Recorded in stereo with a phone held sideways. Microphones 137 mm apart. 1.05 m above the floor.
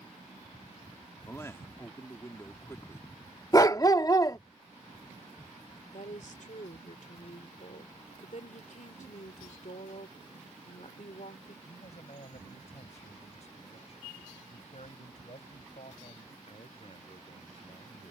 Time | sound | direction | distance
1.2 | a man speaking | 20° left (ahead or behind) | ?
3.5 | a dog barking | 25° left (ahead or behind) | ?
5.9 | a woman speaking | 65° left (ahead or behind) | ?
11.7 | a man speaking | 55° left (ahead or behind) | ?
16.5 | a man speaking | 50° left (ahead or behind) | ?